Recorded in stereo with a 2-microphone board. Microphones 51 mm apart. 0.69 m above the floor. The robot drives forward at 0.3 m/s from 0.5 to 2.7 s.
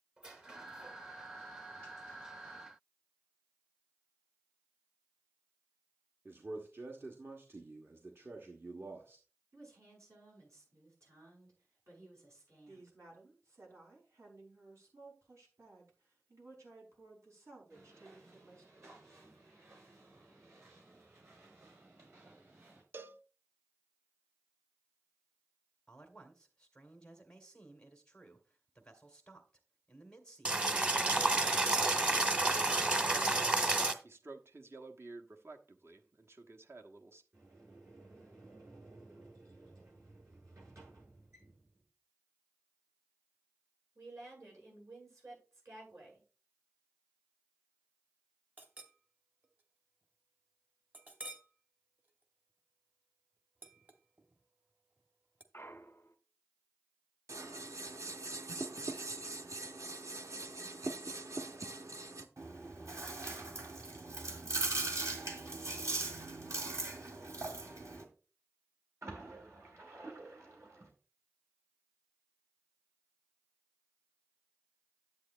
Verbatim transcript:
Is worth just as much to you as the treasure you lost. He was handsome and smooth-tongued, but he was a scamp. These, madam, said I, handing her a small plush bag into which I had poured the salvage taken from my store. All at once, strange as it may seem, it is true, the vessel stopped in the mid-sea. He stroked his yellow beard reflectively and shook his head a little. We landed in windswept Skagway.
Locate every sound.
0.2 s a squeak: 20° right (ahead or behind), 1.8 m
6.2 s a man speaking: 50° right (ahead or behind), 1.3 m
9.5 s a woman speaking: 85° right, 7 m
12.7 s a woman speaking: 80° right, 5 m
17.7 s footsteps: 65° right (ahead or behind), 6.5 m; by 22.8 s 50° right (ahead or behind), 4 m
22.9 s a cowbell: 45° right (ahead or behind), 0.5 m
25.9 s a man speaking: 15° left (ahead or behind), 1.9 m
30.4 s boiling: 20° right (ahead or behind), 0.9 m
34.0 s a man speaking: 55° right (ahead or behind), 1.0 m
37.3 s a sliding door: 70° right (ahead or behind), 8 m
44.0 s a woman speaking: 65° right (ahead or behind), 8 m
48.6 s a clink: 35° right (ahead or behind), 0.9 m
55.5 s a clunk: 45° left (ahead or behind), 1.3 m
57.3 s scissors: 80° right, 0.9 m
62.4 s chewing: 70° right (ahead or behind), 1.8 m
69.0 s a splash: 65° right (ahead or behind), 3 m